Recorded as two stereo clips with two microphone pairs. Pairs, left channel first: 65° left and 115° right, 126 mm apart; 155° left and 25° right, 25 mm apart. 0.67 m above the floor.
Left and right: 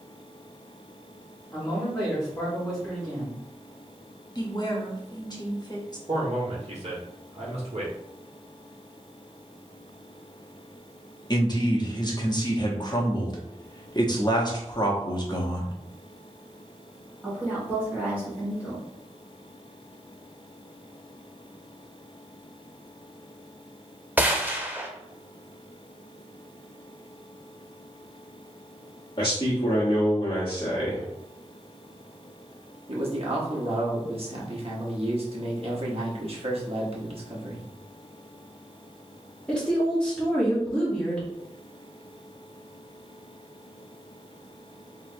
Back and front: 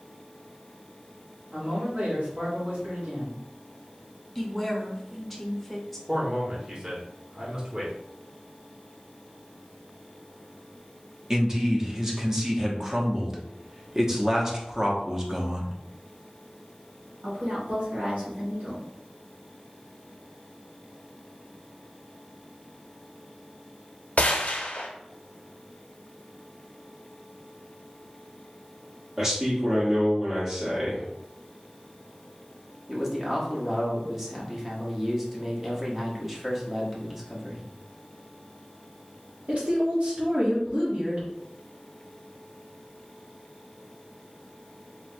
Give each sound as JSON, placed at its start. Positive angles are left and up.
{"t": 1.5, "sound": "a man speaking", "azimuth_deg": -20, "distance_m": 2.0}
{"t": 4.3, "sound": "a woman speaking", "azimuth_deg": 70, "distance_m": 1.0}
{"t": 6.1, "sound": "a man speaking", "azimuth_deg": -90, "distance_m": 1.4}
{"t": 11.3, "sound": "a man speaking", "azimuth_deg": 30, "distance_m": 0.9}
{"t": 17.2, "sound": "a woman speaking", "azimuth_deg": -40, "distance_m": 2.5}
{"t": 24.2, "sound": "a gunshot", "azimuth_deg": 170, "distance_m": 0.6}
{"t": 29.2, "sound": "a man speaking", "azimuth_deg": 35, "distance_m": 1.3}
{"t": 32.9, "sound": "a man speaking", "azimuth_deg": -105, "distance_m": 1.2}
{"t": 39.5, "sound": "a woman speaking", "azimuth_deg": -15, "distance_m": 1.3}